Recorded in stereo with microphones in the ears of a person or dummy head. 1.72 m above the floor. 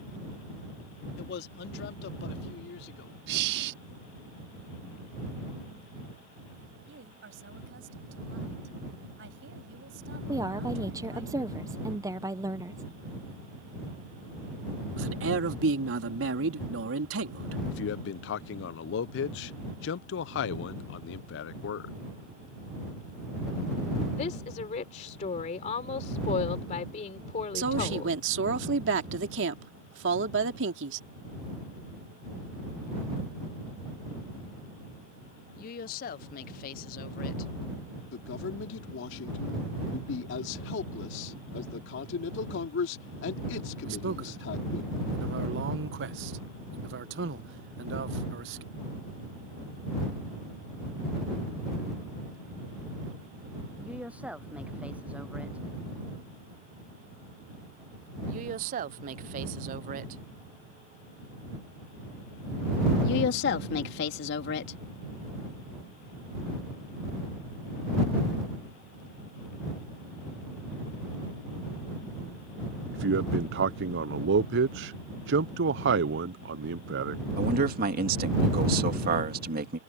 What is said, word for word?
It was undreamt of but a few years ago. You are so accustomed to light. I fear you will stop. We are by nature observers, and thereby learners. With an air of being neither married nor entangled. If you have been talking on a low pitch, jump to a high one on the emphatic word. This is a rich story, almost spoiled by being poorly so told. So she went sorrowfully back to the camp, followed by the Pinkies. You yourself make faces over it. The government at Washington would be as helpless as the Continental Congress and its committees had been. Of our long quest, of our tunnel, and of our escape. You yourself make faces over it. You yourself make faces over it. You yourself make faces over it. If you have been talking on a low pitch, jump to a high one on the emphatic. I wonder if my instinct will go so far as to make me...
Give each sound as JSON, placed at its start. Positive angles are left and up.
{"t": 1.2, "sound": "a man speaking", "side_deg": 70}
{"t": 3.3, "sound": "breathing", "side_deg": -60}
{"t": 6.9, "sound": "a woman speaking", "side_deg": -65}
{"t": 10.3, "sound": "a woman speaking", "side_deg": -15}
{"t": 15.0, "sound": "a man speaking", "side_deg": -75}
{"t": 17.7, "sound": "a man speaking", "side_deg": 75}
{"t": 24.2, "sound": "a woman speaking", "side_deg": 50}
{"t": 27.6, "sound": "a woman speaking", "side_deg": -65}
{"t": 35.6, "sound": "a woman speaking", "side_deg": 60}
{"t": 38.1, "sound": "a man speaking", "side_deg": 85}
{"t": 43.8, "sound": "a man speaking", "side_deg": -65}
{"t": 53.8, "sound": "a woman speaking", "side_deg": -15}
{"t": 58.3, "sound": "a woman speaking", "side_deg": -45}
{"t": 63.0, "sound": "a woman speaking", "side_deg": 75}
{"t": 72.9, "sound": "a man speaking", "side_deg": -65}
{"t": 77.4, "sound": "a man speaking", "side_deg": -45}